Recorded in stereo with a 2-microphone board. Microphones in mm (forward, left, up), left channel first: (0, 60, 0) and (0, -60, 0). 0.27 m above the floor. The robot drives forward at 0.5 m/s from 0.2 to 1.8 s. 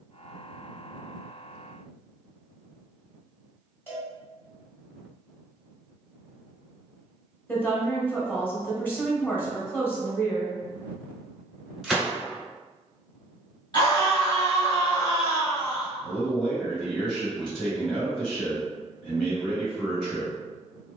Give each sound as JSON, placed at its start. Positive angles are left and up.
{"t": 3.9, "sound": "a cowbell", "side_deg": 20, "distance_m": 1.4}
{"t": 7.5, "sound": "a woman speaking", "side_deg": 15, "distance_m": 0.9}
{"t": 11.8, "sound": "a gunshot", "side_deg": 0, "distance_m": 1.2}
{"t": 13.7, "sound": "a scream", "side_deg": 40, "distance_m": 1.3}
{"t": 16.0, "sound": "a man speaking", "side_deg": 5, "distance_m": 1.9}